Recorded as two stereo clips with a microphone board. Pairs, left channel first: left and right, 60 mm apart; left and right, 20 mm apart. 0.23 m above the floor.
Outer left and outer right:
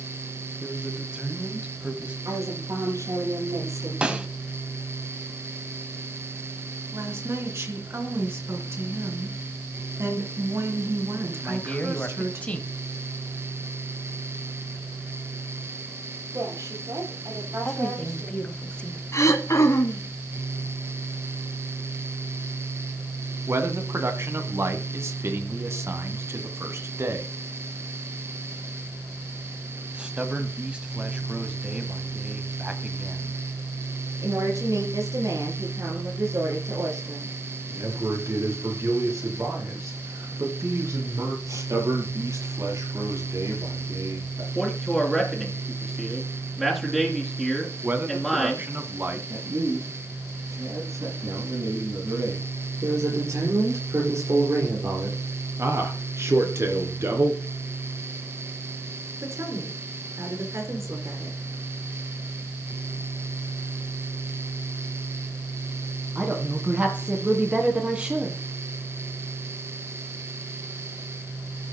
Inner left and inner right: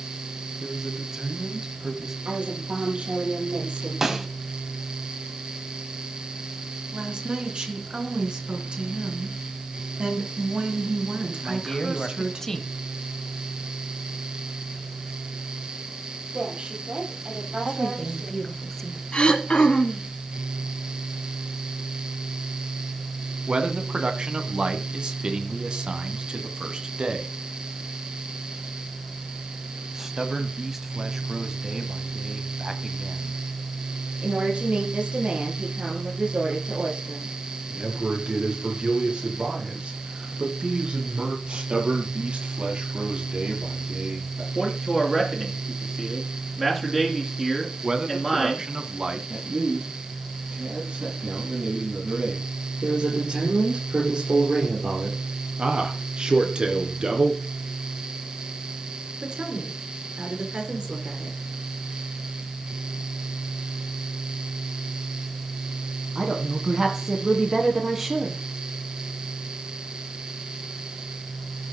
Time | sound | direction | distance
0.6 | a man speaking | 20° right (ahead or behind) | 1.2 m
2.2 | a woman speaking | 70° right (ahead or behind) | 5.5 m
4.0 | a snare drum | 20° right (ahead or behind) | 1.5 m
6.9 | a woman speaking | 50° right (ahead or behind) | 3 m
11.4 | a man speaking | 25° left (ahead or behind) | 1.3 m
16.3 | a woman speaking | 75° right (ahead or behind) | 7.5 m
17.6 | a woman speaking | 20° left (ahead or behind) | 1.0 m
19.1 | throat clearing | 60° left (ahead or behind) | 1.4 m
23.5 | a man speaking | 50° right (ahead or behind) | 1.8 m
29.9 | a man speaking | 15° right (ahead or behind) | 1.0 m
34.2 | a woman speaking | 70° right (ahead or behind) | 4 m
37.7 | a man speaking | 60° right (ahead or behind) | 4 m
41.4 | a man speaking | 65° right (ahead or behind) | 6 m
44.5 | a man speaking | centre (ahead or behind) | 2.5 m
47.8 | a man speaking | 35° right (ahead or behind) | 1.6 m
49.3 | a man speaking | 65° right (ahead or behind) | 7.5 m
52.8 | a man speaking | 60° right (ahead or behind) | 5 m
55.6 | a man speaking | 50° right (ahead or behind) | 2.5 m
59.2 | a woman speaking | 55° right (ahead or behind) | 4 m
66.2 | a woman speaking | 25° right (ahead or behind) | 1.9 m